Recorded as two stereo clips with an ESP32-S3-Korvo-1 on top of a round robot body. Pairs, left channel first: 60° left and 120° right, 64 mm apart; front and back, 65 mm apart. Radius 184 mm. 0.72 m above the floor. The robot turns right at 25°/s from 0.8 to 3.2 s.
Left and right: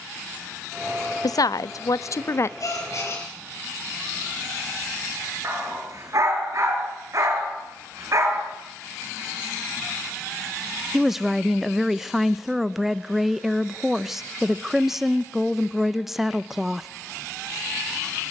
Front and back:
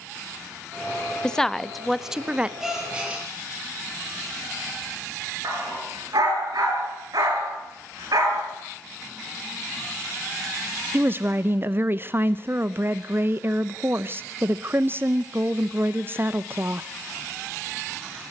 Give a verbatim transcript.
Besides, what's to prevent me? He was riding a very fine thoroughbred gray Arab horse with a crimson gold embroidered saddle cloth.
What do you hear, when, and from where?
1.2 s a woman speaking: 75° left, 0.9 m; by 2.5 s 110° left, 0.9 m
2.6 s a gasp: 95° left, 6 m; by 3.2 s 110° left, 6 m
5.4 s a dog barking: 160° right, 6.5 m
10.9 s a woman speaking: 160° left, 0.8 m